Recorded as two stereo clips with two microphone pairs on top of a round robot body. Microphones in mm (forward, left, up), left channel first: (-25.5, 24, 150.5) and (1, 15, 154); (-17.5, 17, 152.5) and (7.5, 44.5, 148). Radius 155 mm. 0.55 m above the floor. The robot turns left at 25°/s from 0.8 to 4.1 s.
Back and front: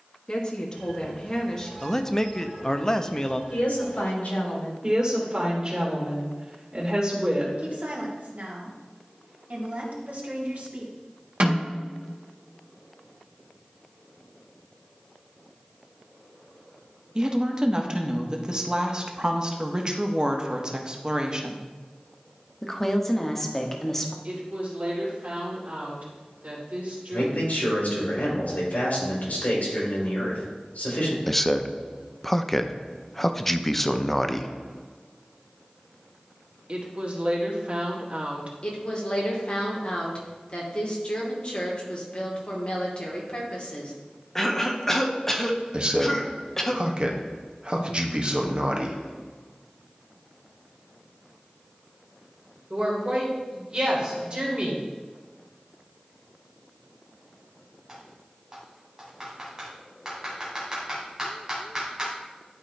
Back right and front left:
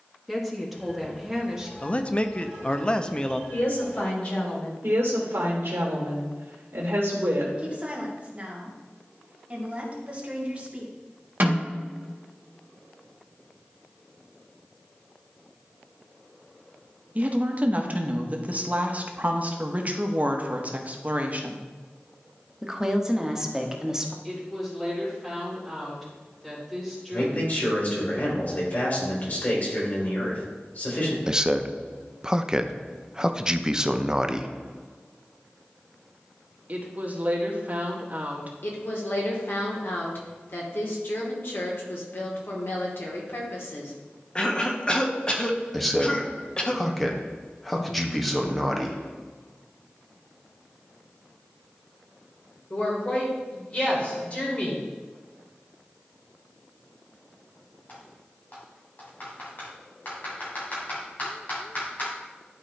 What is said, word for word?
Betsy had told Aunt Hannah she Uh, let's make it our last meal on. He is a fine gentleman. He is a fine gentleman and has wit. Keep silence now and let the stranger speak. He had learned enough to know that this last promised a rich reward for its exploration. The quails in aspic and the... It was later found out that this journey... Make insurance to their animals, they fasten them to stakes driven in the earth. Sufficient... I said, Pocket, how could you be so naughty? It was later found out... It was later found out that this German church was built for military purposes. I said, Pocket, how could you be so naughty? You are quite... Yes, dear me.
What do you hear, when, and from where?
0.3 s a woman speaking: 120° left, 1.6 m; by 1.7 s 100° left, 1.6 m
1.8 s a man speaking: 165° right, 0.8 m; by 3.4 s 155° left, 0.8 m
3.5 s a woman speaking: 165° right, 3 m; by 4.7 s straight behind, 3 m
4.8 s a woman speaking: 35° left, 2 m
7.6 s a woman speaking: straight ahead, 2 m
11.4 s a snare drum: 15° left, 2.5 m
17.1 s a woman speaking: 40° left, 1.3 m
22.6 s a woman speaking: 100° left, 1.3 m
24.2 s a woman speaking: 40° right, 3 m
27.1 s a man speaking: straight behind, 3 m
31.3 s a man speaking: 95° left, 0.8 m
36.7 s a woman speaking: 20° left, 1.9 m
38.6 s a woman speaking: 150° right, 2.5 m
44.4 s a cough: 170° right, 1.3 m
45.7 s a man speaking: 35° right, 1.4 m
52.7 s a woman speaking: 75° right, 2 m
57.9 s typing on a keyboard: 85° right, 2.0 m